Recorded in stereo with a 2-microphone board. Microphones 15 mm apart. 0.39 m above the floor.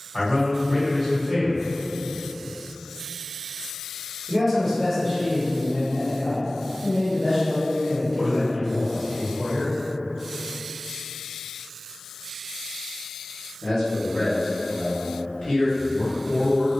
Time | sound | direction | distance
0.1 | a man speaking | 5° left (ahead or behind) | 1.3 m
4.3 | a man speaking | 20° left (ahead or behind) | 1.2 m
8.1 | a man speaking | 10° left (ahead or behind) | 1.2 m
13.6 | a man speaking | 30° left (ahead or behind) | 1.7 m
15.8 | a man speaking | 25° right (ahead or behind) | 1.8 m